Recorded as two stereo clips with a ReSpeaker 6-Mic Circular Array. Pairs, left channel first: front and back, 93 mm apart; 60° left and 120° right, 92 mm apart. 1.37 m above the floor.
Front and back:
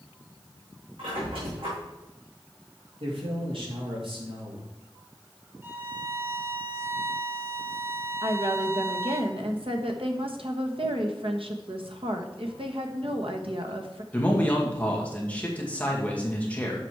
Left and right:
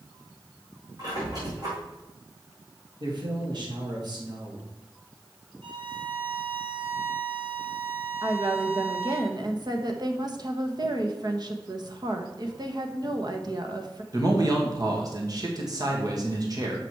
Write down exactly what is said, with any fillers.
They fell in a shower of snow. I rallied them again and said that they must have a very friendshipless heart if they had no idea of friendship. De Morbihan paused and shifted sideways in his chair.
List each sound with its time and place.
1.0 s a squeak: 165° right, 5 m
3.0 s a man speaking: 160° right, 3 m
5.6 s a violin: 115° right, 1.5 m
8.2 s a woman speaking: 160° right, 1.3 m
14.1 s a man speaking: 75° right, 2 m